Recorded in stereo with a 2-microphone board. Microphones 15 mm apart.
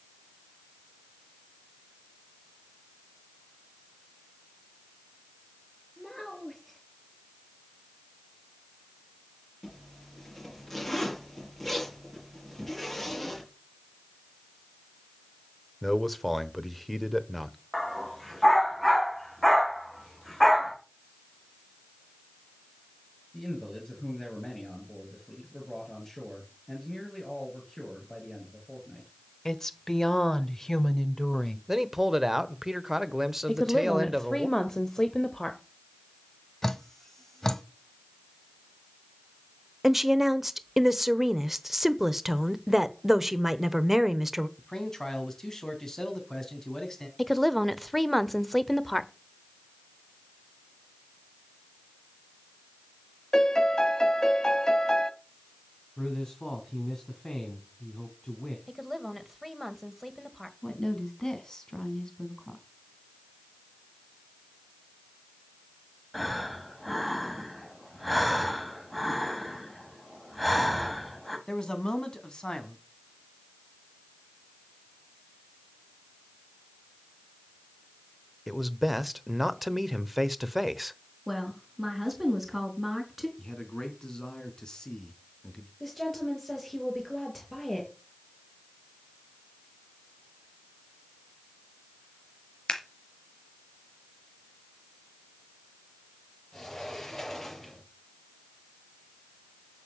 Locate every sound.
6.0 s a child speaking: 20° left (ahead or behind), 5.5 m
9.6 s a zipper: 15° left (ahead or behind), 7.5 m
15.8 s a man speaking: 10° left (ahead or behind), 1.3 m
17.7 s a dog barking: 15° left (ahead or behind), 6 m
23.3 s a man speaking: 25° left (ahead or behind), 8.5 m
29.4 s a woman speaking: 30° left (ahead or behind), 1.4 m
31.7 s a man speaking: 25° right (ahead or behind), 1.0 m
33.5 s a woman speaking: 35° left (ahead or behind), 1.3 m
36.6 s dripping: 25° left (ahead or behind), 1.3 m
39.8 s a woman speaking: 20° right (ahead or behind), 0.9 m
44.6 s a man speaking: 30° left (ahead or behind), 3.5 m
47.2 s a woman speaking: 5° left (ahead or behind), 0.8 m
53.3 s a piano: 45° left (ahead or behind), 1.4 m
56.0 s a man speaking: 40° left (ahead or behind), 3 m
58.7 s a woman speaking: 5° left (ahead or behind), 2.0 m
60.6 s a woman speaking: 40° left (ahead or behind), 2.5 m
66.1 s breathing: 10° left (ahead or behind), 3 m
71.5 s a man speaking: 65° left (ahead or behind), 2.5 m
78.5 s a man speaking: 10° right (ahead or behind), 0.9 m
81.3 s a woman speaking: 10° right (ahead or behind), 5 m
83.4 s a man speaking: 50° left (ahead or behind), 3.5 m
85.8 s a woman speaking: 5° left (ahead or behind), 7.5 m
92.7 s scissors: 80° left, 3.5 m
96.5 s a sliding door: 25° left (ahead or behind), 6 m